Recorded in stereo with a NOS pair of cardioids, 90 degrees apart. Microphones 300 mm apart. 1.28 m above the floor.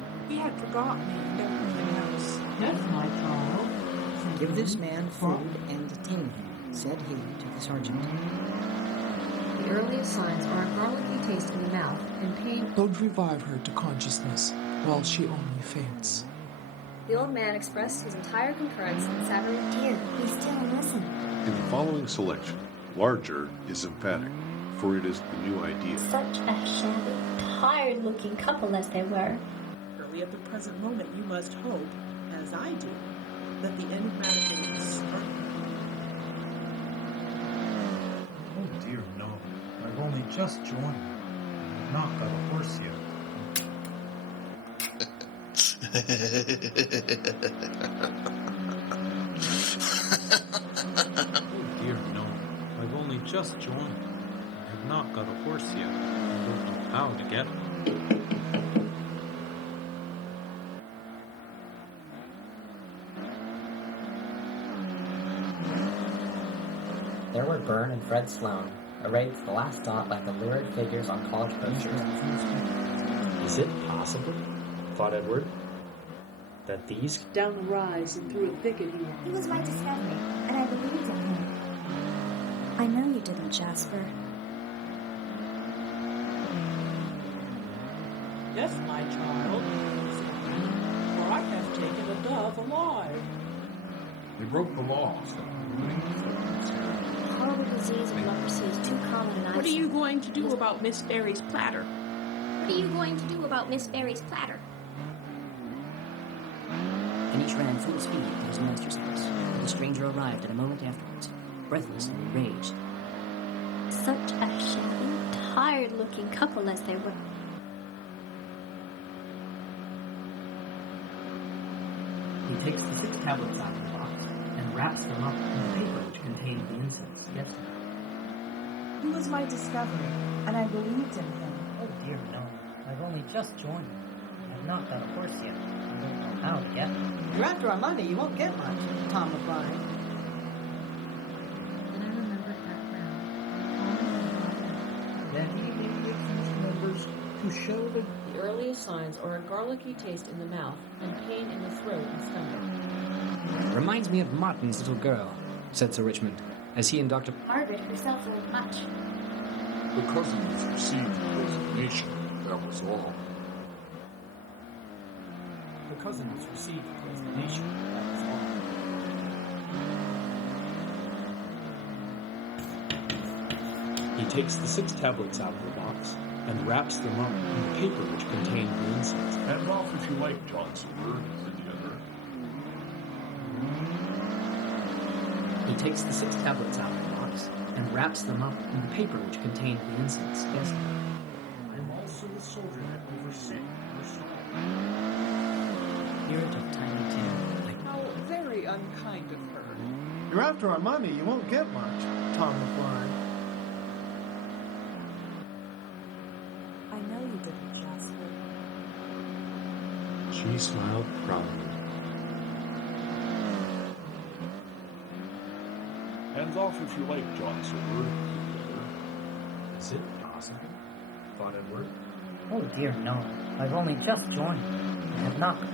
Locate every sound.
0.3 s a woman speaking: 55° right, 1.0 m
2.6 s a woman speaking: 65° left, 1.2 m
4.4 s a man speaking: 35° right, 0.6 m
9.6 s a woman speaking: 30° right, 1.3 m
12.8 s a woman speaking: 65° right, 0.6 m
17.1 s a woman speaking: 35° left, 0.7 m
19.7 s a woman speaking: 65° right, 0.9 m
21.5 s a man speaking: straight ahead, 0.6 m
26.0 s a woman speaking: 20° right, 1.2 m
30.0 s a woman speaking: 40° right, 0.7 m
34.2 s a bell: 5° left, 0.8 m
38.5 s a man speaking: 30° right, 1.3 m
43.5 s a camera shutter: 40° left, 0.8 m
45.0 s laughter: 55° left, 0.5 m
51.5 s a man speaking: 40° left, 0.7 m
57.9 s knocking: 70° left, 1.2 m
67.3 s a man speaking: 10° left, 0.9 m
71.6 s a man speaking: 70° right, 1.1 m
73.4 s a man speaking: 20° right, 1.0 m
77.3 s a woman speaking: 30° right, 0.9 m
79.2 s a woman speaking: 25° right, 1.3 m
82.8 s a woman speaking: 35° right, 0.5 m
88.5 s a woman speaking: 35° right, 1.0 m
94.4 s a man speaking: 35° left, 0.9 m
97.3 s a woman speaking: 45° left, 0.7 m
99.5 s a woman speaking: 45° left, 0.5 m
102.6 s a woman speaking: 45° right, 0.8 m
107.3 s a man speaking: 60° right, 0.7 m
113.9 s a woman speaking: 40° left, 0.6 m
122.5 s a man speaking: 15° right, 1.2 m
129.0 s a woman speaking: straight ahead, 0.9 m
131.8 s a man speaking: 25° right, 1.2 m
137.3 s a man speaking: 70° right, 0.9 m
141.9 s a woman speaking: 35° left, 0.9 m
145.3 s a man speaking: 35° left, 0.8 m
148.2 s a woman speaking: 20° right, 1.0 m
153.7 s a man speaking: 60° right, 0.6 m
157.4 s a woman speaking: 40° right, 1.2 m
160.0 s a man speaking: 55° right, 0.8 m
165.9 s a man speaking: 20° right, 1.2 m
172.6 s writing: 20° right, 1.1 m
174.2 s a man speaking: 20° left, 0.6 m
179.5 s a man speaking: 45° right, 1.1 m
185.7 s a man speaking: 60° right, 0.7 m
191.7 s a man speaking: 30° right, 1.2 m
196.3 s a man speaking: 65° left, 0.5 m
197.8 s a woman speaking: 35° left, 0.6 m
200.3 s a man speaking: 55° right, 0.7 m
206.9 s a woman speaking: 5° left, 0.8 m
210.3 s a man speaking: 40° left, 0.7 m
216.3 s a man speaking: 20° left, 0.5 m
219.7 s a man speaking: 65° left, 1.1 m
222.5 s a man speaking: 5° right, 1.0 m